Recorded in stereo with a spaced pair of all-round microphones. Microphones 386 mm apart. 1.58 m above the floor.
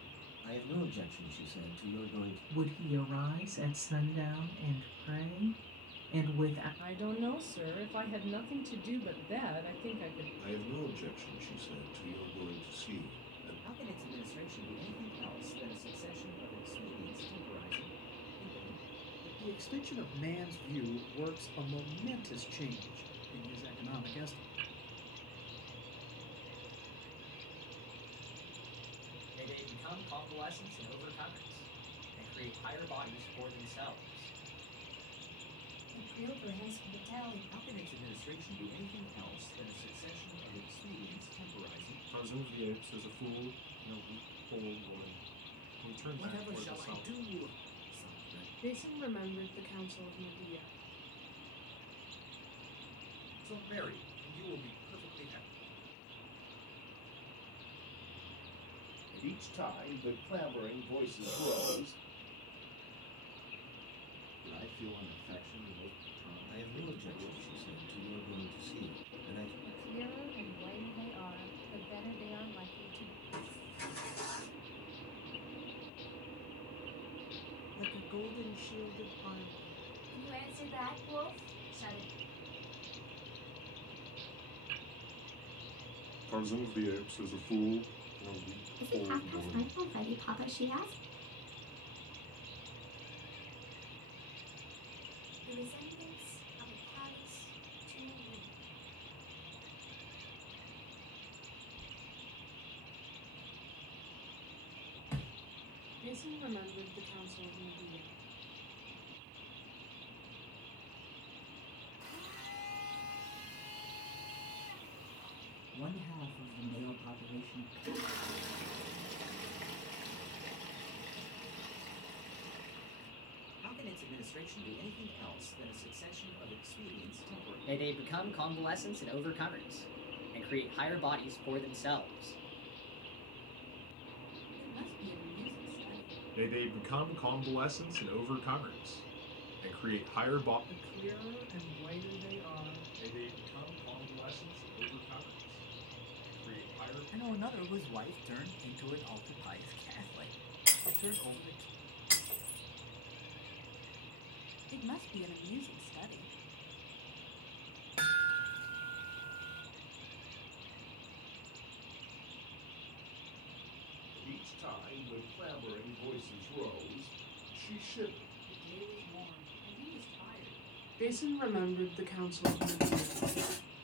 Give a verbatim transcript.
I have no objection, she said, to your going to... Would he arise at sundown and pray? And without... I don't know, sir. If I had nothing to do but that, I think I could... I have no objection, she said, to your going to sea. How can its administration be anything else than a succession of expedients temporizing? The extension of man's view works a momentous change in his economic estimate. May they become convalescents and overcomers, and create higher bodies for themselves. The Creopa has the battalion. How can its administration be anything else than a succession of expedients temporizing? Tarzan Viex is a fool and a weak, old woman. We turn back Whatever shall I do? Jason remembered the Council of Medea. So marry, and you will be perfectly happy. And each time the clamoring voices rose, did I feel an affection devoted to Tom? I have no objection, she said, to your going to sea. And I the clearer and whiter they are, the better they are likely to be. Like a golden shielded armor. Can you answer that, Wolf? Shouted. Tarzan of the Apes is a fool and a weak Is it half past night already, Papa? She asked. The resemblance of a palace to a room. Jason remembered the Council of Medea. One half of the male population. How can its administration be anything else than a succession of expedients temporary? May they become convalescents and overcomers, and create higher bodies for themselves. May they become convalescents and overcomers, and create higher bodies. The clearer and whiter they are, may they become convalescents and overcomers, and create higher. I know another whose wife turned into an ultra-pious Catholic. I turned over the. It must be an amusing study. Each time when clamoring voices rose, she shivered. The day was warm, and he was tired. Jason remembered the Council of Medea.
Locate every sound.
0.4 s a man speaking: 15° left (ahead or behind), 2.0 m
2.5 s a woman speaking: 35° right (ahead or behind), 0.8 m
6.8 s a woman speaking: 20° right (ahead or behind), 0.5 m
10.4 s a man speaking: 25° left (ahead or behind), 1.6 m
13.6 s a man speaking: 15° right (ahead or behind), 1.2 m
19.4 s a man speaking: 25° left (ahead or behind), 0.6 m
29.4 s a man speaking: 10° left (ahead or behind), 1.7 m
35.9 s a woman speaking: 55° left (ahead or behind), 0.9 m
37.5 s a man speaking: 30° left (ahead or behind), 1.2 m
42.1 s a man speaking: 50° right (ahead or behind), 0.6 m
46.2 s a man speaking: 30° right (ahead or behind), 1.1 m
48.6 s a woman speaking: 15° left (ahead or behind), 0.7 m
53.4 s a man speaking: 20° left (ahead or behind), 2.5 m
59.1 s a man speaking: 15° left (ahead or behind), 1.9 m
61.2 s breathing: 25° left (ahead or behind), 1.6 m
64.4 s a man speaking: 10° right (ahead or behind), 2.5 m
66.5 s a man speaking: 30° left (ahead or behind), 0.9 m
69.7 s a woman speaking: 5° left (ahead or behind), 0.7 m
73.2 s crushing: 25° left (ahead or behind), 1.4 m
77.8 s a woman speaking: 45° left (ahead or behind), 0.5 m
80.1 s a woman speaking: 40° right (ahead or behind), 1.4 m
86.3 s a man speaking: 5° left (ahead or behind), 1.0 m
88.8 s a woman speaking: 40° right (ahead or behind), 0.9 m
95.5 s a woman speaking: 30° right (ahead or behind), 1.5 m
101.8 s a thud: 5° left (ahead or behind), 1.0 m
106.0 s a woman speaking: 15° right (ahead or behind), 0.7 m
112.0 s a blender: 5° right (ahead or behind), 3 m
115.7 s a man speaking: 35° left (ahead or behind), 1.7 m
117.8 s a toilet flushing: 25° right (ahead or behind), 0.8 m
123.6 s a man speaking: 10° left (ahead or behind), 1.4 m
127.7 s a man speaking: 30° left (ahead or behind), 0.8 m
134.6 s a woman speaking: 30° right (ahead or behind), 1.5 m
136.4 s a man speaking: 45° right (ahead or behind), 0.7 m
140.7 s a woman speaking: centre (ahead or behind), 1.7 m
143.0 s a man speaking: 25° left (ahead or behind), 1.8 m
147.1 s a man speaking: 75° left (ahead or behind), 0.5 m
150.7 s breaking glass: 5° right (ahead or behind), 2.5 m
154.7 s a woman speaking: 70° left (ahead or behind), 0.5 m
158.0 s a chime: 15° right (ahead or behind), 0.8 m
164.2 s a man speaking: 20° right (ahead or behind), 1.7 m
168.5 s a woman speaking: 15° right (ahead or behind), 2.5 m
171.0 s a woman speaking: 25° left (ahead or behind), 1.2 m
172.4 s writing: 25° left (ahead or behind), 2.5 m